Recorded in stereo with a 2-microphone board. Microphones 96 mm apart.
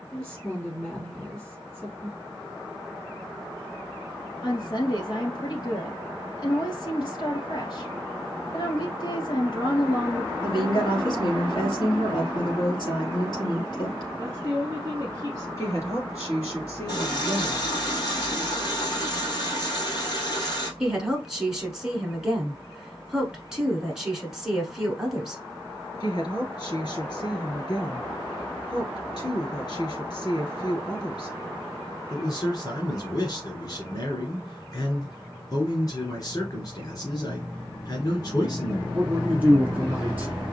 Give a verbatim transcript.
Splendid madness. Except on Sundays I am pretty good, and always seem to start afresh. But on weekdays I am drawn along with... Levine got off his mare, fastening her up by the roadside when the time ticked. That's the only thing that keeps... He had hoped she should see him again. He had hoped she should see him again. Hoped, too, that she should see a few others. He had hoped she should see him again. Hoped, too, that she should see a few others. It was Sir Simon's wish that we should marry, and, owing to my circumstances, I had no choice in the matter. What will you do with the night?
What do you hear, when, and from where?
0.1 s a woman speaking: 10° left (ahead or behind), 2.5 m
4.4 s a woman speaking: 45° left (ahead or behind), 2.5 m
10.4 s a woman speaking: 50° left (ahead or behind), 2.5 m
14.2 s a woman speaking: 25° right (ahead or behind), 1.5 m
15.6 s a woman speaking: 35° left (ahead or behind), 2.5 m
16.9 s a running tap: 45° left (ahead or behind), 2 m
20.8 s a woman speaking: 5° right (ahead or behind), 1.2 m
26.0 s a woman speaking: 50° left (ahead or behind), 2.5 m
32.1 s a man speaking: 40° left (ahead or behind), 2 m
38.9 s a man speaking: 15° right (ahead or behind), 1.7 m